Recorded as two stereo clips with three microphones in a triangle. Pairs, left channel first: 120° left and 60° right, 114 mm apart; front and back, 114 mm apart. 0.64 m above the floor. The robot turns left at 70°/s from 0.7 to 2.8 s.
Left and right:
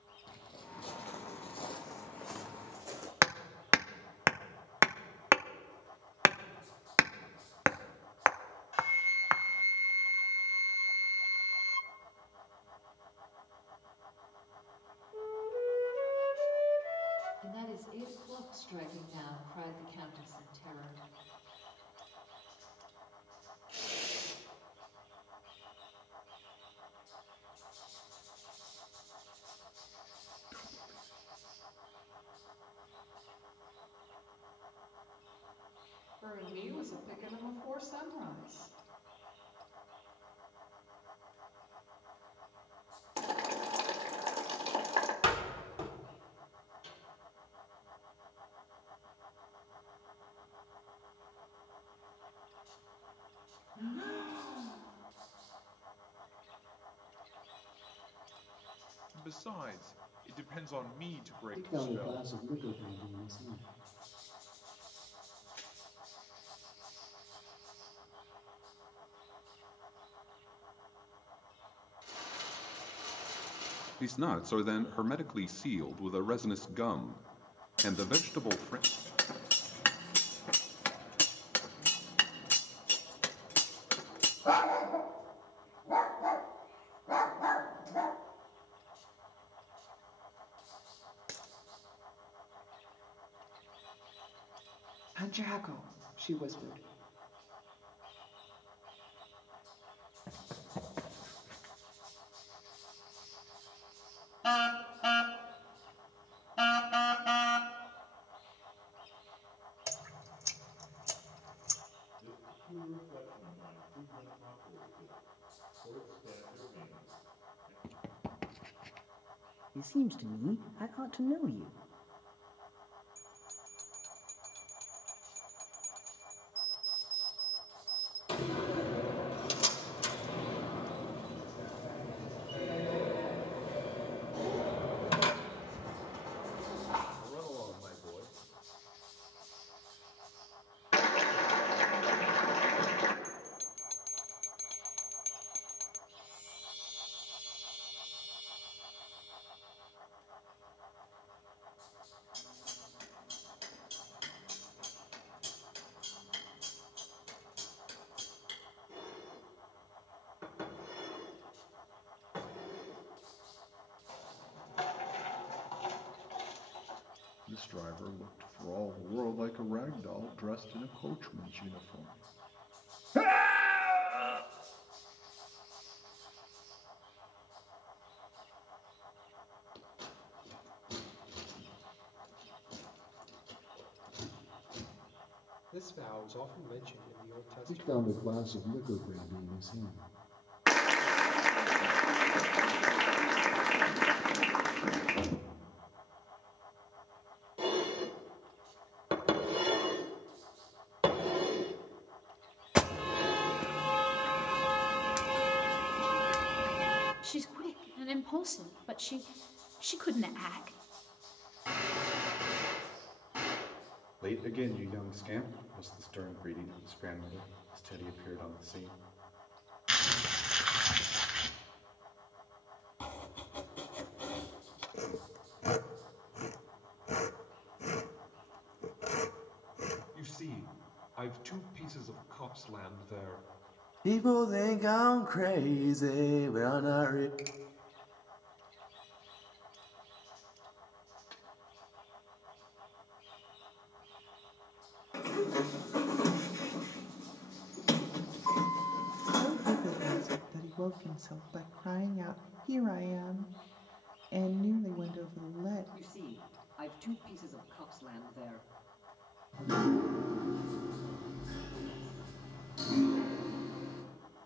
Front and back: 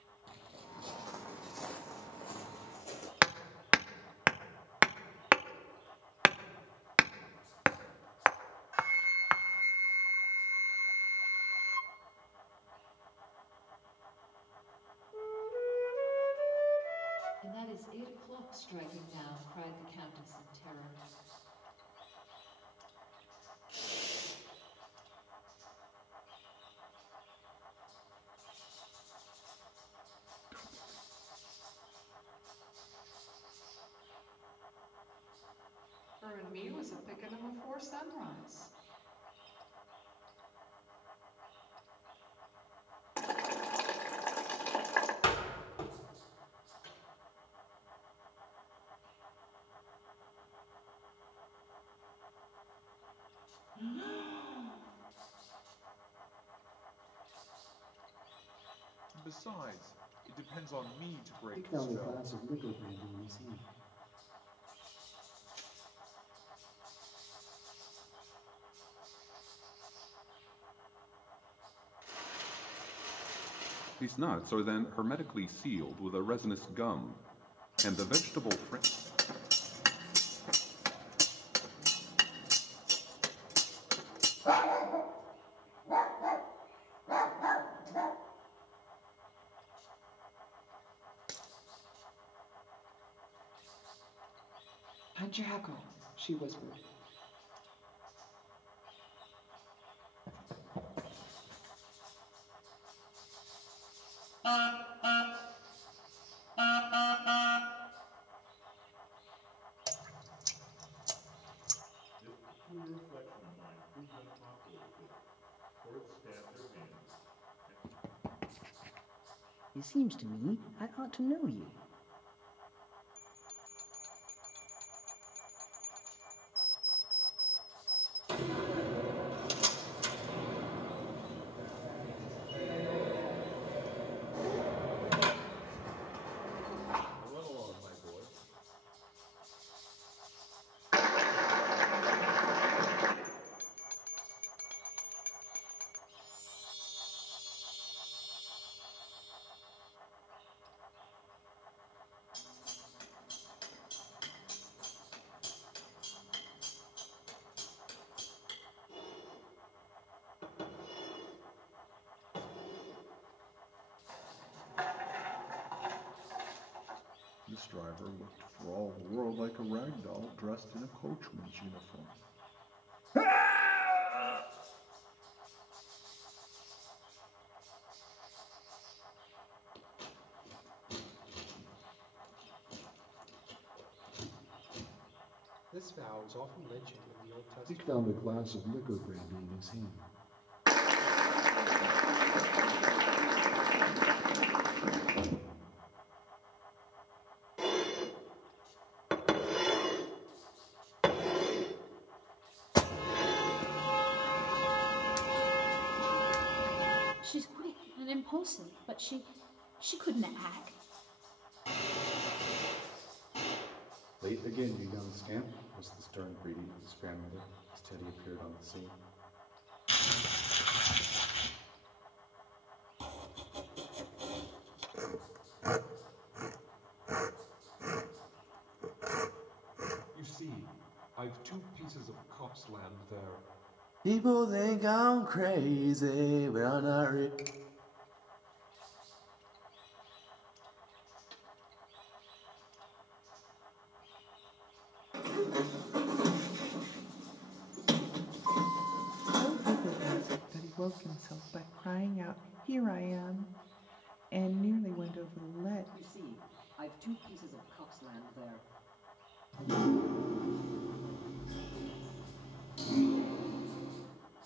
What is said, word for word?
And that is eight o'clock striking now, cried the Countess in terror. Her and me was a pickin' 'em afore sunrise. Besides, it depends on me to break the spell. A glass of liquor brandy in his hand. These nuts are then hermetically sealed with a resinous gum, and the vegetable fr- Panchako, she whispered. This peculiar flexion of mine proves unpopular with women, for it stabs their veins. It seems to me I ought to know you. Run along, my boy. This driver looked for all the world like a rag doll dressed in a coachman's uniform. This vow is often mentioned in the Old Testament. He found a glass of liquor brandy in his hand. She's quick and impulsive, but she she couldn't act. Late again, you young scamp, was the stern greeting of his grandmother as Teddy appeared on the scene. You see, I've two pieces of copse land there. People think I'm crazy, but I'm not really. But he woke himself by crying out, "Here I am," and nearly went over the ledge. You see, I've two pieces of copse land there.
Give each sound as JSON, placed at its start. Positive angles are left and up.
{"t": 0.3, "sound": "footsteps", "azimuth_deg": 160, "distance_m": 1.1}
{"t": 3.2, "sound": "hammering", "azimuth_deg": -110, "distance_m": 0.5}
{"t": 8.7, "sound": "a flute", "azimuth_deg": 115, "distance_m": 0.6}
{"t": 15.1, "sound": "a flute", "azimuth_deg": -55, "distance_m": 2.0}
{"t": 17.4, "sound": "a woman speaking", "azimuth_deg": -25, "distance_m": 5.0}
{"t": 23.7, "sound": "tearing paper", "azimuth_deg": -30, "distance_m": 7.5}
{"t": 30.5, "sound": "whispering", "azimuth_deg": 145, "distance_m": 1.0}
{"t": 36.2, "sound": "a woman speaking", "azimuth_deg": -90, "distance_m": 4.5}
{"t": 43.2, "sound": "boiling", "azimuth_deg": -70, "distance_m": 1.9}
{"t": 45.2, "sound": "a door slam", "azimuth_deg": -35, "distance_m": 4.0}
{"t": 46.8, "sound": "a microwave", "azimuth_deg": -60, "distance_m": 8.5}
{"t": 53.8, "sound": "a gasp", "azimuth_deg": -5, "distance_m": 3.0}
{"t": 59.1, "sound": "a man speaking", "azimuth_deg": 25, "distance_m": 0.9}
{"t": 61.5, "sound": "a man speaking", "azimuth_deg": -55, "distance_m": 1.5}
{"t": 65.5, "sound": "crushing", "azimuth_deg": -170, "distance_m": 2.5}
{"t": 72.0, "sound": "crumpling", "azimuth_deg": -105, "distance_m": 8.0}
{"t": 74.0, "sound": "a man speaking", "azimuth_deg": 45, "distance_m": 0.6}
{"t": 77.8, "sound": "scissors", "azimuth_deg": 170, "distance_m": 0.8}
{"t": 84.5, "sound": "a dog barking", "azimuth_deg": 60, "distance_m": 1.5}
{"t": 91.3, "sound": "a dropped coin", "azimuth_deg": -125, "distance_m": 1.1}
{"t": 95.2, "sound": "a woman speaking", "azimuth_deg": 0, "distance_m": 1.1}
{"t": 100.3, "sound": "running footsteps", "azimuth_deg": -140, "distance_m": 3.0}
{"t": 104.4, "sound": "a car horn", "azimuth_deg": 35, "distance_m": 2.0}
{"t": 109.9, "sound": "dripping", "azimuth_deg": -125, "distance_m": 0.6}
{"t": 112.2, "sound": "a man speaking", "azimuth_deg": -90, "distance_m": 8.5}
{"t": 117.8, "sound": "running footsteps", "azimuth_deg": 35, "distance_m": 1.0}
{"t": 119.8, "sound": "a man speaking", "azimuth_deg": -60, "distance_m": 0.6}
{"t": 123.2, "sound": "a bell", "azimuth_deg": 145, "distance_m": 1.3}
{"t": 126.5, "sound": "an alarm clock", "azimuth_deg": 105, "distance_m": 2.0}
{"t": 128.3, "sound": "a door slam", "azimuth_deg": 150, "distance_m": 1.8}
{"t": 134.3, "sound": "a zipper", "azimuth_deg": -105, "distance_m": 8.0}
{"t": 137.1, "sound": "a man speaking", "azimuth_deg": -165, "distance_m": 1.7}
{"t": 140.9, "sound": "a clap", "azimuth_deg": 125, "distance_m": 1.7}
{"t": 143.2, "sound": "a bell", "azimuth_deg": 110, "distance_m": 0.6}
{"t": 146.1, "sound": "a chime", "azimuth_deg": -135, "distance_m": 2.0}
{"t": 152.3, "sound": "scissors", "azimuth_deg": -40, "distance_m": 5.0}
{"t": 158.9, "sound": "dishes clattering", "azimuth_deg": 5, "distance_m": 4.5}
{"t": 164.1, "sound": "a rattle", "azimuth_deg": 110, "distance_m": 0.9}
{"t": 167.5, "sound": "a man speaking", "azimuth_deg": 175, "distance_m": 0.8}
{"t": 173.2, "sound": "a scream", "azimuth_deg": 10, "distance_m": 1.1}
{"t": 179.8, "sound": "scissors", "azimuth_deg": -25, "distance_m": 3.0}
{"t": 185.7, "sound": "a man speaking", "azimuth_deg": 140, "distance_m": 2.0}
{"t": 187.7, "sound": "a man speaking", "azimuth_deg": 105, "distance_m": 1.1}
{"t": 190.7, "sound": "a clap", "azimuth_deg": -145, "distance_m": 0.7}
{"t": 197.6, "sound": "dishes clattering", "azimuth_deg": -95, "distance_m": 1.5}
{"t": 202.8, "sound": "an alarm", "azimuth_deg": 20, "distance_m": 0.9}
{"t": 207.2, "sound": "a woman speaking", "azimuth_deg": -150, "distance_m": 1.0}
{"t": 211.7, "sound": "a gunshot", "azimuth_deg": 10, "distance_m": 9.0}
{"t": 214.2, "sound": "a man speaking", "azimuth_deg": -140, "distance_m": 3.0}
{"t": 219.9, "sound": "crumpling", "azimuth_deg": 25, "distance_m": 1.4}
{"t": 223.0, "sound": "chopping", "azimuth_deg": -165, "distance_m": 1.4}
{"t": 224.9, "sound": "sawing", "azimuth_deg": 115, "distance_m": 0.5}
{"t": 230.1, "sound": "a man speaking", "azimuth_deg": -155, "distance_m": 2.5}
{"t": 234.1, "sound": "singing", "azimuth_deg": 160, "distance_m": 0.6}
{"t": 237.4, "sound": "a finger snap", "azimuth_deg": -35, "distance_m": 0.9}
{"t": 241.3, "sound": "a snare drum", "azimuth_deg": -175, "distance_m": 2.0}
{"t": 245.1, "sound": "a sliding door", "azimuth_deg": 155, "distance_m": 0.6}
{"t": 249.4, "sound": "a woman speaking", "azimuth_deg": -65, "distance_m": 0.9}
{"t": 255.9, "sound": "a man speaking", "azimuth_deg": -145, "distance_m": 1.5}
{"t": 259.5, "sound": "dripping", "azimuth_deg": -10, "distance_m": 7.0}